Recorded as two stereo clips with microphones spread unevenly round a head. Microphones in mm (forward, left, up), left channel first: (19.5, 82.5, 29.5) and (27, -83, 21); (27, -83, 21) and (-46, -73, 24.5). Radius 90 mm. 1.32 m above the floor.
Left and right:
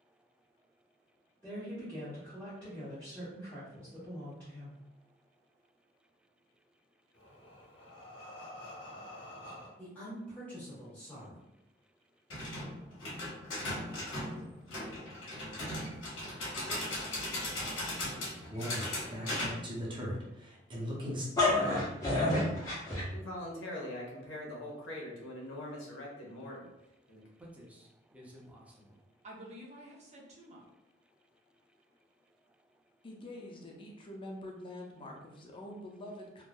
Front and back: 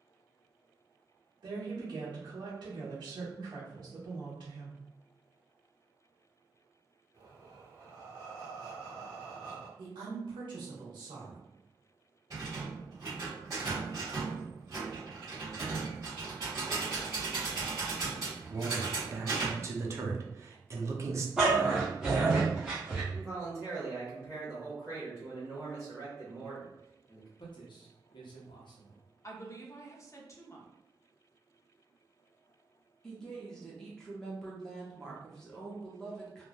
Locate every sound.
1.4 s a woman speaking: 175° left, 1.0 m
7.1 s breathing: 115° left, 1.3 m
9.8 s a woman speaking: 175° left, 1.2 m
12.3 s a rattle: 105° left, 1.1 m
18.5 s a man speaking: 145° right, 0.7 m
21.4 s a dog barking: 105° left, 0.7 m
23.1 s a man speaking: 95° left, 0.9 m
27.4 s a man speaking: 5° right, 0.6 m
29.2 s a woman speaking: 45° right, 0.8 m
33.0 s a woman speaking: 65° left, 0.5 m